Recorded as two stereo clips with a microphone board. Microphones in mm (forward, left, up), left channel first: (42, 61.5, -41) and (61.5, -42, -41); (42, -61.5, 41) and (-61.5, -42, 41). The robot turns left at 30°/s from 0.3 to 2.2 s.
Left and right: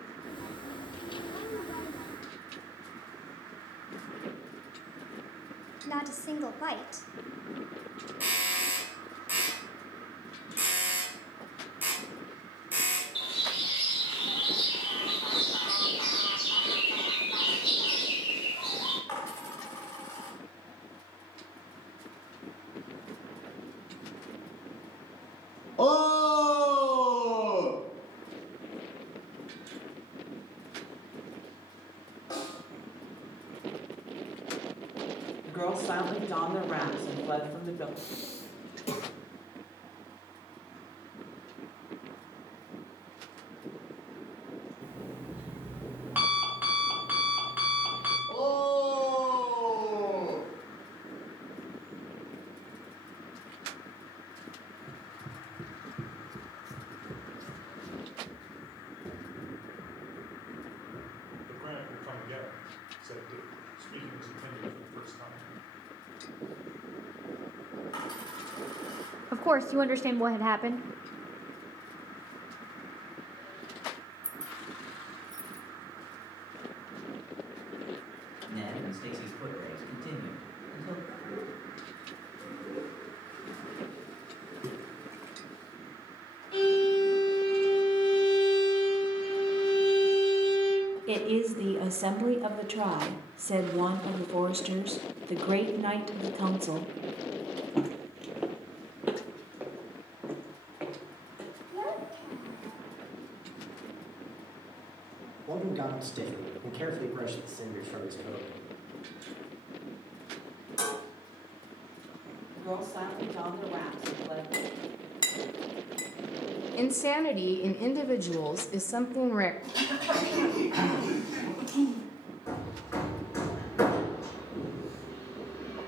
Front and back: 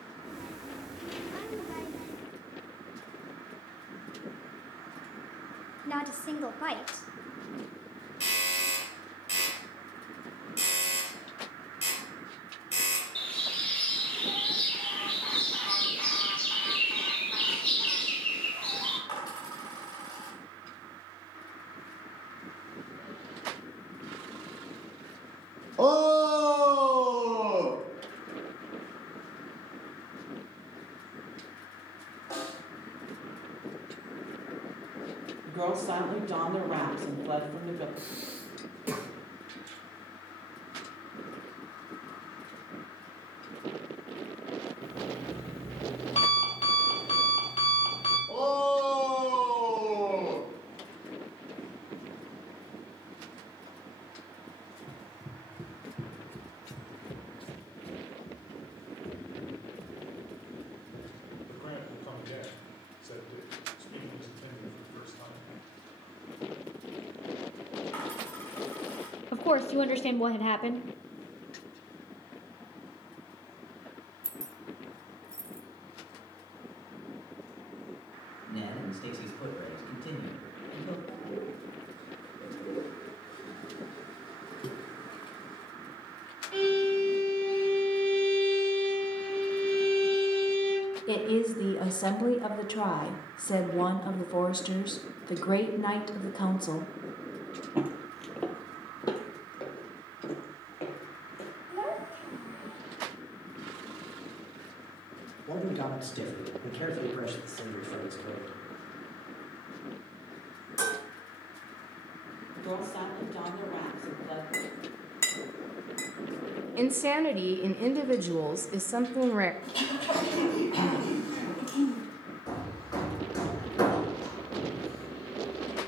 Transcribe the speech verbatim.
Not a single bite. Oh! The girls silently donned their wraps and fled from the village. Oh! The grant will come again, said Dick, speaking his opinion for the first time. Of course, you understand what had happened. Ned and Stacy's foot race continued until "It is the assembly of the tribe," said one of the foresters, the great knight of the council. Morgan got up stiffly and carefully brushed the cinder from his coat. The girls silently donned their wraps and fled. Insanity in individuals is something rare.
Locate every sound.
5.8 s a woman speaking: 55° left, 0.9 m
8.2 s a doorbell: 10° right, 5 m
13.2 s a bird: 65° left, 4 m
19.1 s a dropped coin: 35° left, 6.5 m
25.8 s a shout: 120° left, 1.8 m
32.3 s a snare drum: 50° left, 5.5 m
35.5 s a woman speaking: 160° left, 2 m
38.0 s breathing: 100° left, 1.4 m
44.8 s an alarm clock: 10° right, 4 m
48.3 s a shout: 70° left, 5 m
54.9 s running footsteps: 160° right, 1.6 m; by 61.4 s 10° right, 6 m
61.5 s a man speaking: 40° right, 5 m
67.9 s a dropped coin: 55° left, 6.5 m
69.3 s a woman speaking: 15° right, 0.6 m
74.2 s keys jangling: 125° right, 0.6 m
78.5 s a man speaking: 30° right, 5.5 m
81.1 s a toilet flushing: 25° left, 7.5 m
84.6 s a splash: 20° right, 1.3 m
86.5 s a violin: 65° left, 7 m
91.1 s a woman speaking: 60° right, 1.2 m
97.8 s footsteps: straight behind, 1.0 m; by 101.5 s 10° right, 3 m
101.7 s a child speaking: 120° right, 3.5 m
105.5 s a man speaking: 35° right, 3 m
110.8 s dishes clattering: 45° left, 7 m
112.5 s a woman speaking: 25° right, 7.5 m
114.5 s a clink: 55° left, 1.6 m
116.8 s a woman speaking: 125° left, 0.6 m
119.6 s throat clearing: 35° right, 6.5 m
122.5 s hammering: 35° left, 4 m